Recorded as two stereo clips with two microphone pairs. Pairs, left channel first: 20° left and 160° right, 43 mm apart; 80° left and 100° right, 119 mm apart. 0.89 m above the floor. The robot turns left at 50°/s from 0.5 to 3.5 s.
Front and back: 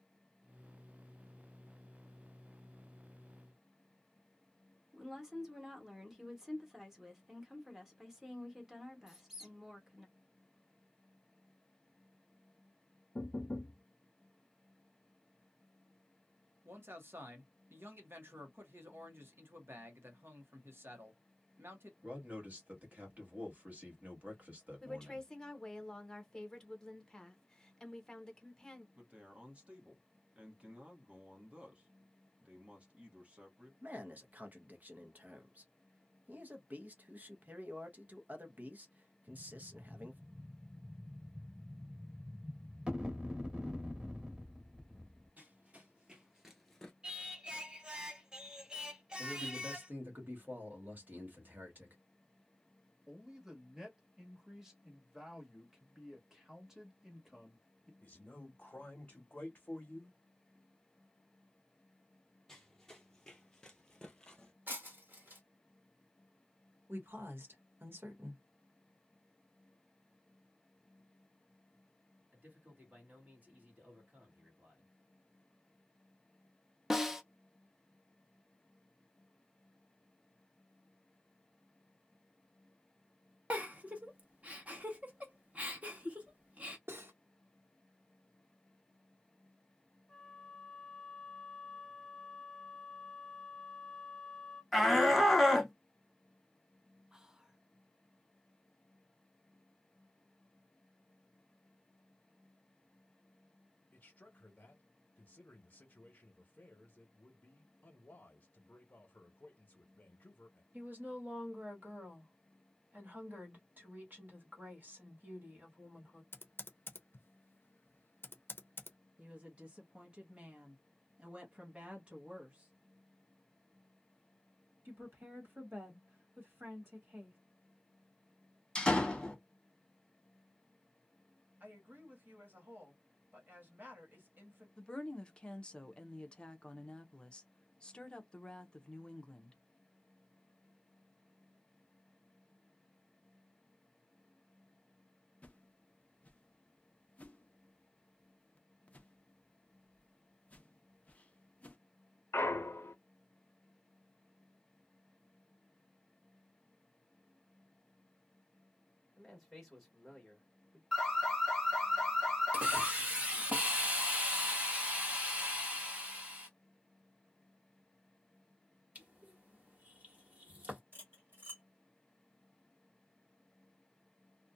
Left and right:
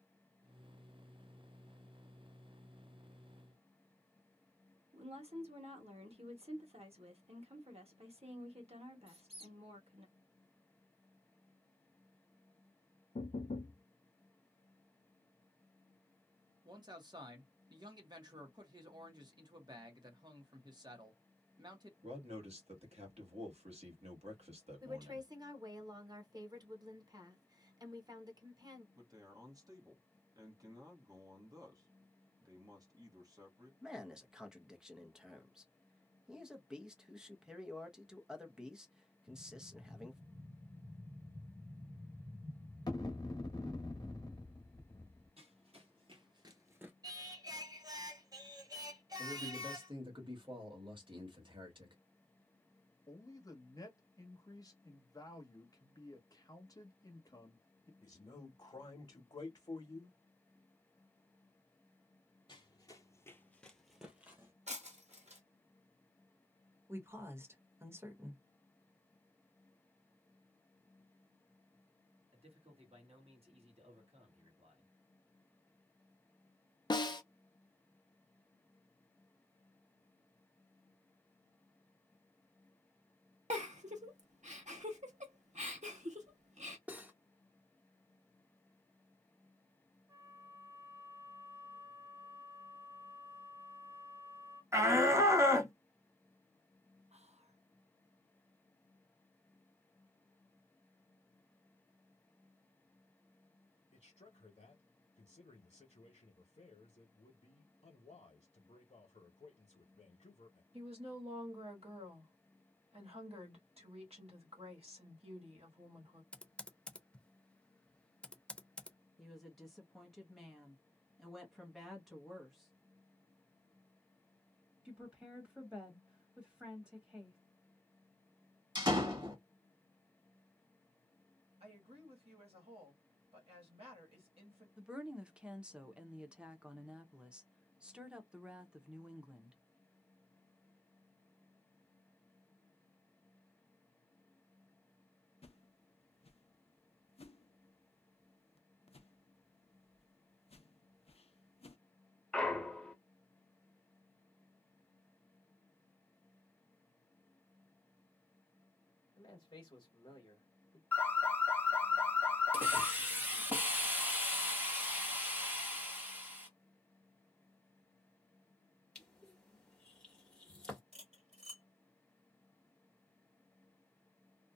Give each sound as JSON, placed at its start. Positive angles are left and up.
{"t": 4.9, "sound": "a woman speaking", "azimuth_deg": -80, "distance_m": 1.1}
{"t": 9.1, "sound": "a squeak", "azimuth_deg": -80, "distance_m": 0.9}
{"t": 13.2, "sound": "knocking", "azimuth_deg": 75, "distance_m": 0.6}
{"t": 16.6, "sound": "a man speaking", "azimuth_deg": -150, "distance_m": 0.8}
{"t": 22.0, "sound": "a man speaking", "azimuth_deg": -110, "distance_m": 1.4}
{"t": 24.8, "sound": "a woman speaking", "azimuth_deg": -55, "distance_m": 0.7}
{"t": 28.9, "sound": "a man speaking", "azimuth_deg": -130, "distance_m": 1.0}
{"t": 33.8, "sound": "a man speaking", "azimuth_deg": 170, "distance_m": 0.6}
{"t": 39.3, "sound": "an explosion", "azimuth_deg": 135, "distance_m": 1.0}
{"t": 45.4, "sound": "running footsteps", "azimuth_deg": -110, "distance_m": 1.6}
{"t": 47.0, "sound": "singing", "azimuth_deg": -110, "distance_m": 0.6}
{"t": 49.2, "sound": "a man speaking", "azimuth_deg": -135, "distance_m": 1.4}
{"t": 53.1, "sound": "a man speaking", "azimuth_deg": 125, "distance_m": 1.1}
{"t": 58.0, "sound": "a man speaking", "azimuth_deg": 70, "distance_m": 1.1}
{"t": 62.5, "sound": "running footsteps", "azimuth_deg": 95, "distance_m": 1.2}
{"t": 64.7, "sound": "breaking glass", "azimuth_deg": -120, "distance_m": 1.4}
{"t": 66.9, "sound": "a woman speaking", "azimuth_deg": -170, "distance_m": 1.0}
{"t": 72.3, "sound": "a man speaking", "azimuth_deg": -115, "distance_m": 1.7}
{"t": 76.9, "sound": "a snare drum", "azimuth_deg": 120, "distance_m": 0.5}
{"t": 83.5, "sound": "a giggle", "azimuth_deg": -105, "distance_m": 0.9}
{"t": 86.9, "sound": "cutlery clinking", "azimuth_deg": 180, "distance_m": 0.8}
{"t": 90.1, "sound": "a flute", "azimuth_deg": -40, "distance_m": 0.6}
{"t": 94.7, "sound": "a shout", "azimuth_deg": -75, "distance_m": 0.8}
{"t": 97.1, "sound": "whispering", "azimuth_deg": -85, "distance_m": 0.6}
{"t": 103.9, "sound": "a man speaking", "azimuth_deg": 60, "distance_m": 0.9}
{"t": 110.7, "sound": "a woman speaking", "azimuth_deg": -120, "distance_m": 1.6}
{"t": 116.3, "sound": "typing on a keyboard", "azimuth_deg": 5, "distance_m": 0.5}
{"t": 119.2, "sound": "a woman speaking", "azimuth_deg": 165, "distance_m": 0.8}
{"t": 124.8, "sound": "a woman speaking", "azimuth_deg": 175, "distance_m": 1.1}
{"t": 128.8, "sound": "a door slam", "azimuth_deg": -50, "distance_m": 1.1}
{"t": 131.6, "sound": "a woman speaking", "azimuth_deg": -125, "distance_m": 1.6}
{"t": 134.8, "sound": "a woman speaking", "azimuth_deg": -20, "distance_m": 0.6}
{"t": 145.4, "sound": "a whoosh", "azimuth_deg": 70, "distance_m": 0.5}
{"t": 152.3, "sound": "a clunk", "azimuth_deg": 0, "distance_m": 0.5}
{"t": 159.2, "sound": "a man speaking", "azimuth_deg": 105, "distance_m": 1.0}
{"t": 160.9, "sound": "an alarm", "azimuth_deg": 105, "distance_m": 1.0}
{"t": 162.5, "sound": "a hiss", "azimuth_deg": -165, "distance_m": 0.9}
{"t": 168.9, "sound": "crushing", "azimuth_deg": 155, "distance_m": 1.2}
{"t": 170.9, "sound": "cutlery clinking", "azimuth_deg": -120, "distance_m": 1.5}